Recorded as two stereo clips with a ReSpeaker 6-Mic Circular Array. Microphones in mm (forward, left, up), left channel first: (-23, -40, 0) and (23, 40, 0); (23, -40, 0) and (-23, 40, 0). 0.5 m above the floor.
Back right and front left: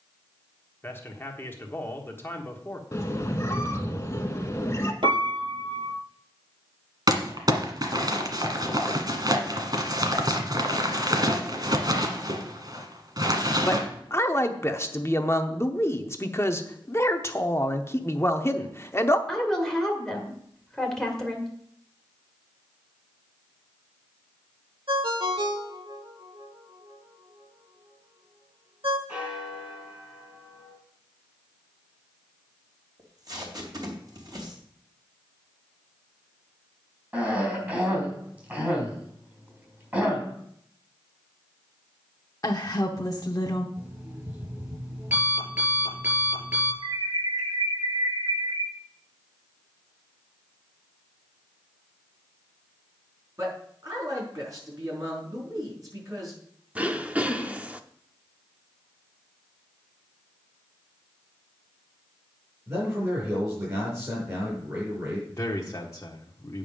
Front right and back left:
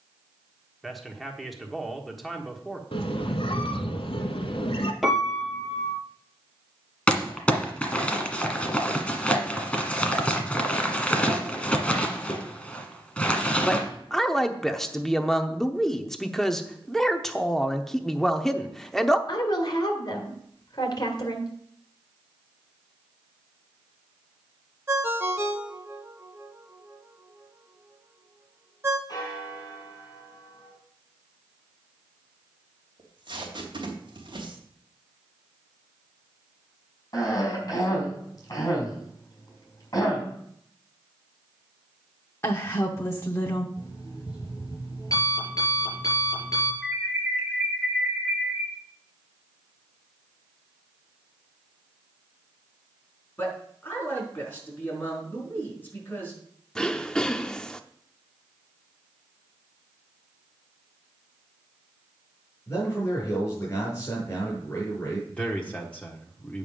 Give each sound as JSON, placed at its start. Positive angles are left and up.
{"t": 0.8, "sound": "a man speaking", "azimuth_deg": -150, "distance_m": 1.3}
{"t": 2.9, "sound": "a squeak", "azimuth_deg": -60, "distance_m": 1.1}
{"t": 5.0, "sound": "a piano", "azimuth_deg": 30, "distance_m": 2.5}
{"t": 7.1, "sound": "crumpling", "azimuth_deg": 15, "distance_m": 1.4}
{"t": 13.7, "sound": "a man speaking", "azimuth_deg": -145, "distance_m": 0.8}
{"t": 19.3, "sound": "a woman speaking", "azimuth_deg": -35, "distance_m": 2.0}
{"t": 24.9, "sound": "a ringtone", "azimuth_deg": 60, "distance_m": 1.2}
{"t": 29.1, "sound": "a bell", "azimuth_deg": -15, "distance_m": 4.0}
{"t": 33.0, "sound": "tape being pulled", "azimuth_deg": 100, "distance_m": 3.0}
{"t": 37.1, "sound": "a cough", "azimuth_deg": -10, "distance_m": 4.5}
{"t": 42.4, "sound": "a woman speaking", "azimuth_deg": -100, "distance_m": 0.9}
{"t": 43.8, "sound": "an alarm clock", "azimuth_deg": -10, "distance_m": 5.5}
{"t": 46.8, "sound": "an alarm", "azimuth_deg": 20, "distance_m": 3.0}
{"t": 53.4, "sound": "a man speaking", "azimuth_deg": 10, "distance_m": 5.0}
{"t": 56.8, "sound": "throat clearing", "azimuth_deg": 10, "distance_m": 0.6}
{"t": 62.7, "sound": "a man speaking", "azimuth_deg": 0, "distance_m": 6.0}
{"t": 65.3, "sound": "a man speaking", "azimuth_deg": -125, "distance_m": 1.1}